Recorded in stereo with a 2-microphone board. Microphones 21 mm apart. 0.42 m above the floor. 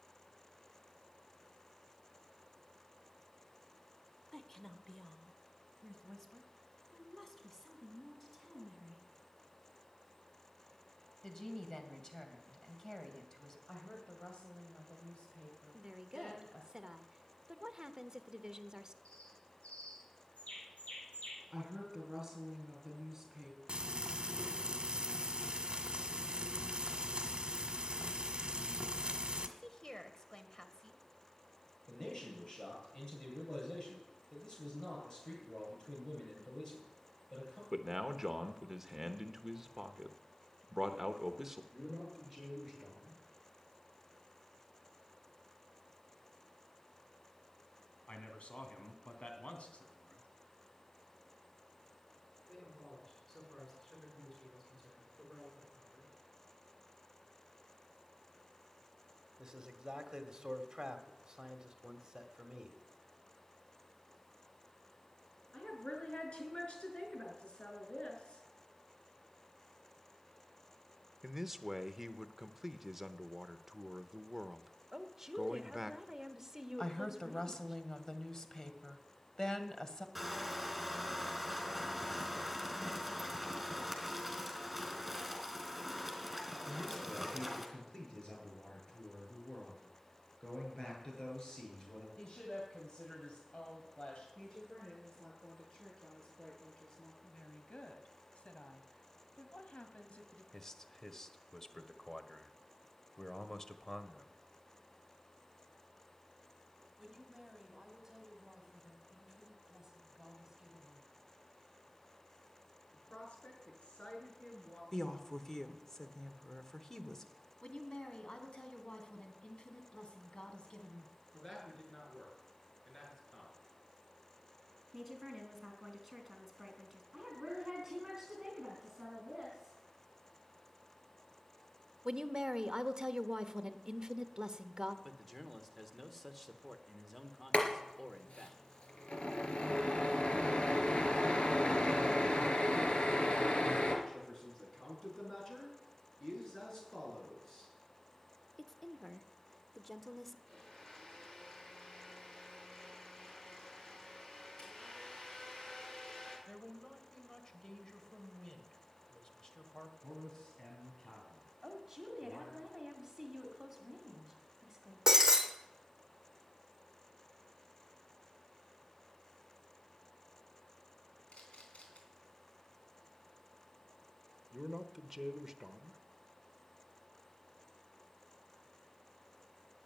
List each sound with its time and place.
4.3 s a woman speaking: 25° left (ahead or behind), 1.1 m; by 9.1 s 5° left (ahead or behind), 5 m
11.2 s a woman speaking: 30° left (ahead or behind), 2.5 m
13.7 s a woman speaking: 55° left (ahead or behind), 2.5 m
15.7 s a woman speaking: 30° right (ahead or behind), 0.9 m
19.1 s a bird: 90° left, 5.5 m
21.5 s a woman speaking: 20° right (ahead or behind), 6 m
23.7 s frying: 50° right (ahead or behind), 1.4 m
29.6 s a woman speaking: 30° left (ahead or behind), 1.6 m
31.9 s a man speaking: 30° left (ahead or behind), 9.5 m
37.7 s a man speaking: 15° right (ahead or behind), 1.0 m
41.7 s a man speaking: 5° left (ahead or behind), 7 m
48.1 s a man speaking: 75° left (ahead or behind), 3 m
52.5 s a man speaking: 20° left (ahead or behind), 5 m
59.4 s a man speaking: 30° right (ahead or behind), 1.8 m
65.5 s a woman speaking: 60° left (ahead or behind), 5 m
71.2 s a man speaking: 10° right (ahead or behind), 0.8 m
74.9 s a woman speaking: 15° right (ahead or behind), 1.2 m
76.8 s a woman speaking: 30° left (ahead or behind), 1.7 m
80.2 s crushing: 5° right (ahead or behind), 3.5 m
86.7 s a man speaking: 35° left (ahead or behind), 8.5 m
92.2 s a woman speaking: 55° left (ahead or behind), 2.5 m
94.3 s a woman speaking: 35° left (ahead or behind), 9 m
97.2 s a woman speaking: 70° left (ahead or behind), 2 m
100.5 s a man speaking: 20° left (ahead or behind), 1.3 m
107.0 s a woman speaking: 20° right (ahead or behind), 3.5 m
112.9 s a woman speaking: 65° left (ahead or behind), 5 m
114.9 s a woman speaking: 25° left (ahead or behind), 1.4 m
117.6 s a woman speaking: 55° left (ahead or behind), 3 m
121.3 s a man speaking: 25° left (ahead or behind), 6.5 m
124.9 s a woman speaking: centre (ahead or behind), 3.5 m
127.1 s a woman speaking: 25° right (ahead or behind), 4.5 m
132.1 s a woman speaking: 35° right (ahead or behind), 0.9 m
135.0 s a man speaking: 10° left (ahead or behind), 1.3 m
137.5 s boiling: 70° left (ahead or behind), 3 m
144.1 s a man speaking: 30° left (ahead or behind), 6.5 m
148.6 s a woman speaking: 5° left (ahead or behind), 0.8 m
150.5 s a blender: 35° left (ahead or behind), 9 m
156.5 s a man speaking: 30° left (ahead or behind), 2 m
160.0 s a man speaking: 30° left (ahead or behind), 3 m
161.6 s a woman speaking: centre (ahead or behind), 2 m
165.1 s breaking glass: 25° right (ahead or behind), 2.5 m
171.3 s a camera shutter: 75° left (ahead or behind), 3.5 m
174.5 s a man speaking: 15° right (ahead or behind), 1.0 m